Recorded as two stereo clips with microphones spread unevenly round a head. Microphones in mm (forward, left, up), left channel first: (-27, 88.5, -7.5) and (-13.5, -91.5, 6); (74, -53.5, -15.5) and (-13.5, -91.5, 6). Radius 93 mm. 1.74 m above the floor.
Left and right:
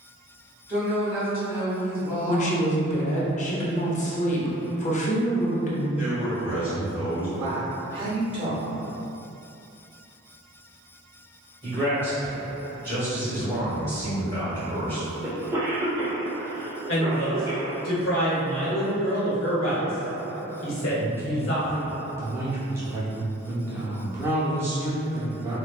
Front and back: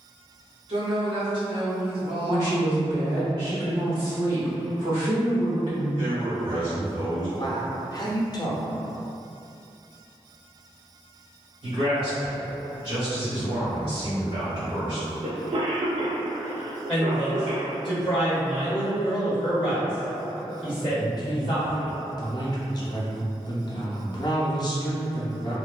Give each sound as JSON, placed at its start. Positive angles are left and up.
{"t": 0.7, "sound": "a woman speaking", "azimuth_deg": -165, "distance_m": 1.6}
{"t": 2.3, "sound": "a woman speaking", "azimuth_deg": 145, "distance_m": 0.5}
{"t": 6.0, "sound": "a man speaking", "azimuth_deg": -165, "distance_m": 1.4}
{"t": 7.4, "sound": "a man speaking", "azimuth_deg": -30, "distance_m": 0.7}
{"t": 11.6, "sound": "a man speaking", "azimuth_deg": 175, "distance_m": 1.8}
{"t": 15.2, "sound": "a cough", "azimuth_deg": -160, "distance_m": 0.5}
{"t": 16.9, "sound": "a woman speaking", "azimuth_deg": 85, "distance_m": 1.0}
{"t": 20.9, "sound": "a man speaking", "azimuth_deg": -20, "distance_m": 0.7}